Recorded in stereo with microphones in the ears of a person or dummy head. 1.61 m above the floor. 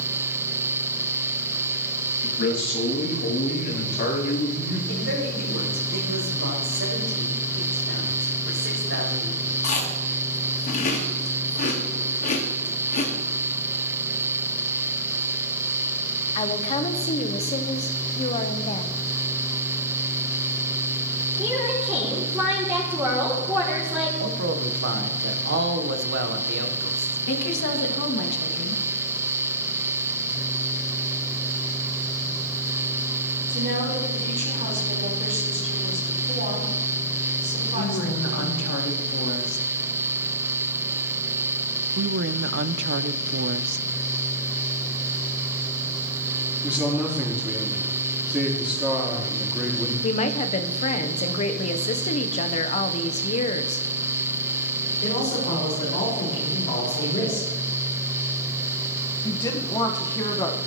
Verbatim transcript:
Rest solely, wholly, and entirely with you. In very few words, Nicholas bought seventeen pigs pounds for six thousand rupees. I will come and see you as soon as you are in bed. Here I came, flying back to our old quarters like... Oprah replied that all was well at the outpost. Make yourselves at home, my children. To know that the future husband of their sister was deformed, we were in the uncharted forest. We were in the uncharted forest. We saw nothing as we entered, save the sky and the great wind. We might have been friends and greatly assisted each other all these years. It also follows that all thinking involves a risk. You didn't want to hear about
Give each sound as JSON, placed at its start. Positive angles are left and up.
{"t": 2.2, "sound": "a man speaking", "side_deg": 50, "distance_m": 2.0}
{"t": 4.9, "sound": "a man speaking", "side_deg": -60, "distance_m": 7.5}
{"t": 9.6, "sound": "chewing", "side_deg": 40, "distance_m": 1.6}
{"t": 16.4, "sound": "a woman speaking", "side_deg": 35, "distance_m": 1.0}
{"t": 21.4, "sound": "a woman speaking", "side_deg": -10, "distance_m": 4.0}
{"t": 24.2, "sound": "a man speaking", "side_deg": -50, "distance_m": 1.1}
{"t": 27.3, "sound": "a woman speaking", "side_deg": 70, "distance_m": 2.0}
{"t": 33.5, "sound": "a woman speaking", "side_deg": -35, "distance_m": 4.0}
{"t": 37.8, "sound": "a woman speaking", "side_deg": 80, "distance_m": 2.5}
{"t": 42.0, "sound": "a woman speaking", "side_deg": -65, "distance_m": 0.5}
{"t": 46.6, "sound": "a man speaking", "side_deg": -10, "distance_m": 3.5}
{"t": 50.0, "sound": "a woman speaking", "side_deg": 40, "distance_m": 0.9}
{"t": 55.0, "sound": "a man speaking", "side_deg": 30, "distance_m": 5.0}
{"t": 59.2, "sound": "a woman speaking", "side_deg": 20, "distance_m": 1.3}